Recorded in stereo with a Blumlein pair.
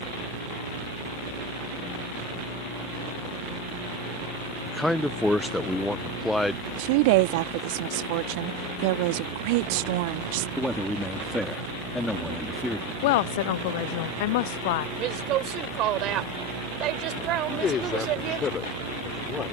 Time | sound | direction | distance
4.7 | a man speaking | 5° left | ?
6.8 | a woman speaking | 50° right | ?
10.6 | a man speaking | straight ahead | ?
13.0 | a woman speaking | 50° left | ?
15.0 | a woman speaking | 35° right | ?
17.5 | a man speaking | 20° left | ?